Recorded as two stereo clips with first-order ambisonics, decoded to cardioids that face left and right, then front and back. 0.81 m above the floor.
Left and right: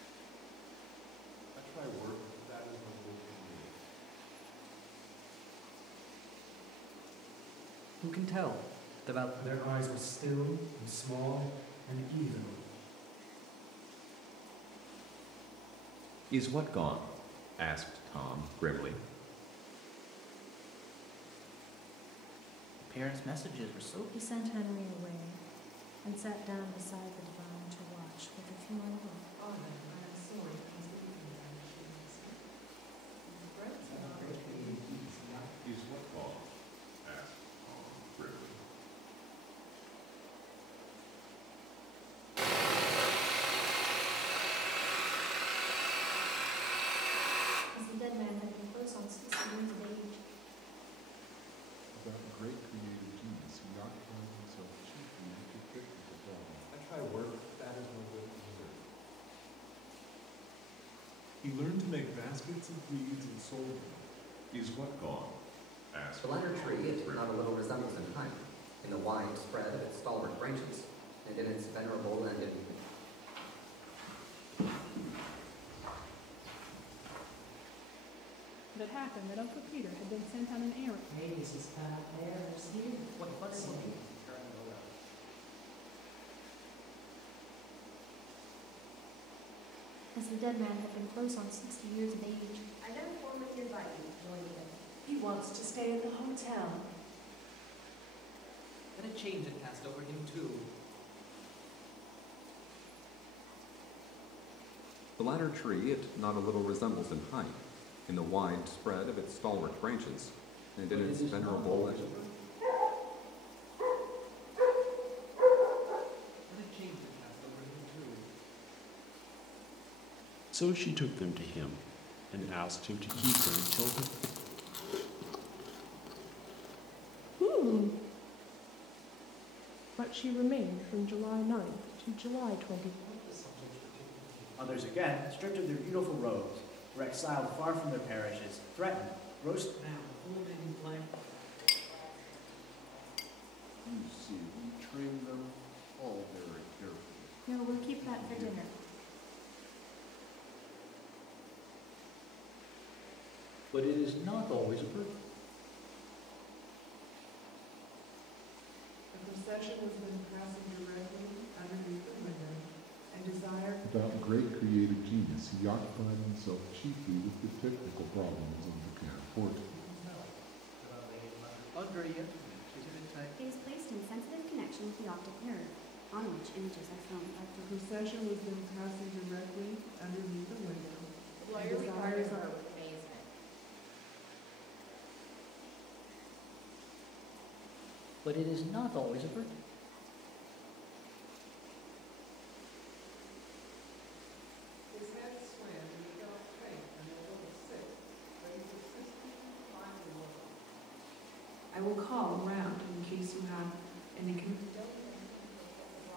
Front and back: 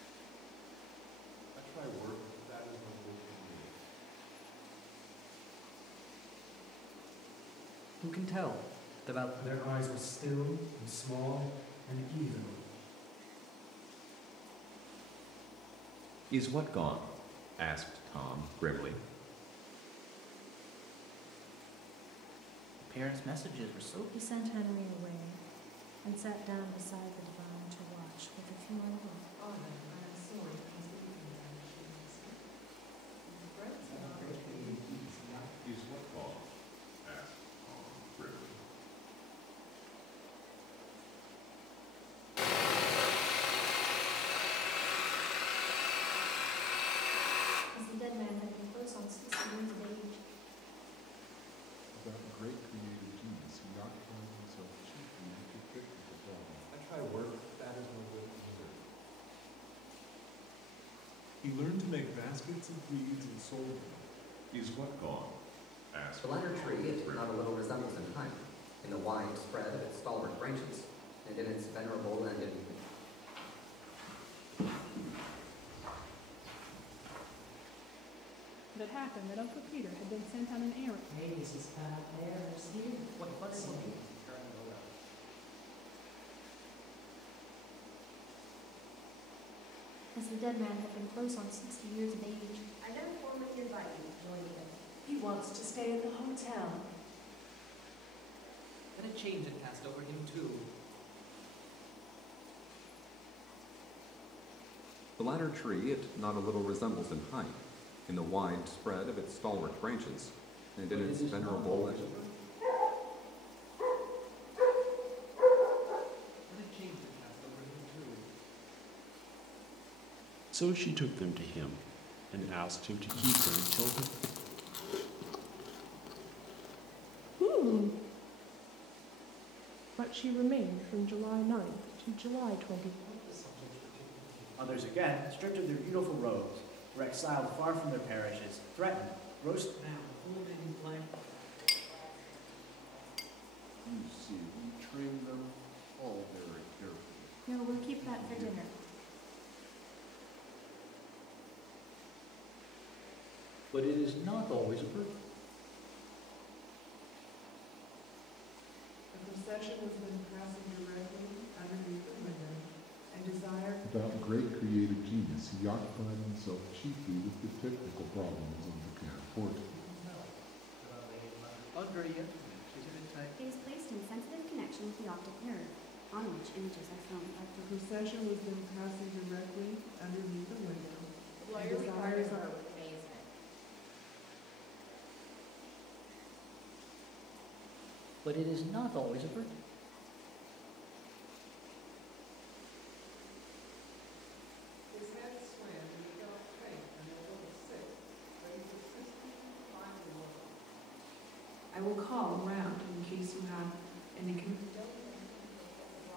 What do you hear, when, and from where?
1.6 s a man speaking: 140° right, 1.6 m; by 3.8 s 155° right, 3 m
8.0 s a man speaking: 95° right, 0.7 m
9.4 s a man speaking: 75° right, 2.5 m
16.3 s a man speaking: 140° right, 0.5 m
22.8 s a man speaking: 175° left, 0.8 m
24.1 s a woman speaking: 175° left, 0.9 m
29.4 s a woman speaking: 70° right, 3 m
33.8 s a man speaking: 125° right, 3.5 m
35.6 s a man speaking: 75° right, 1.2 m
42.4 s sawing: 35° right, 1.4 m
47.7 s a woman speaking: 125° right, 2.5 m
49.3 s a squeak: 80° right, 1.8 m
52.0 s a man speaking: 55° right, 1.1 m
56.7 s a man speaking: 145° left, 1.5 m
61.4 s a man speaking: 5° left, 1.1 m
64.5 s a man speaking: 165° right, 1.1 m
66.2 s a man speaking: 65° right, 3 m
72.7 s footsteps: 100° right, 4.5 m; by 77.6 s 135° right, 5 m
78.8 s a woman speaking: 50° left, 0.5 m
81.1 s a woman speaking: 125° right, 4 m
83.2 s a man speaking: 100° left, 1.1 m
90.2 s a woman speaking: 105° right, 1.3 m
92.8 s a woman speaking: 175° left, 4 m
95.1 s a woman speaking: 80° right, 2.5 m
99.0 s a man speaking: 165° left, 1.5 m
105.2 s a man speaking: 80° left, 0.5 m
110.9 s a man speaking: 130° right, 2.5 m
112.6 s a dog barking: 90° right, 4 m
116.5 s a man speaking: 70° right, 1.0 m
120.5 s a man speaking: 150° left, 0.6 m
123.1 s chewing: 35° left, 0.5 m
130.0 s a woman speaking: 145° left, 0.5 m
133.0 s a man speaking: 130° right, 3 m
134.6 s a man speaking: 170° left, 1.5 m
139.8 s a man speaking: 165° right, 2.5 m
141.1 s a clink: 85° left, 0.9 m
143.8 s a man speaking: 150° left, 0.9 m
147.5 s a woman speaking: 115° left, 1.0 m
153.7 s a man speaking: 55° left, 0.9 m
159.1 s a woman speaking: 85° right, 3 m
163.8 s a man speaking: 80° right, 0.7 m
169.7 s a man speaking: 120° right, 4 m
171.7 s a man speaking: 40° right, 1.3 m
173.4 s a woman speaking: 120° right, 1.0 m
177.6 s a woman speaking: 10° right, 1.0 m
181.4 s a woman speaking: 100° right, 1.0 m
188.2 s a man speaking: 135° left, 0.9 m
194.9 s a woman speaking: 160° right, 3 m
201.7 s a woman speaking: 125° right, 2 m
204.6 s a woman speaking: 65° right, 3 m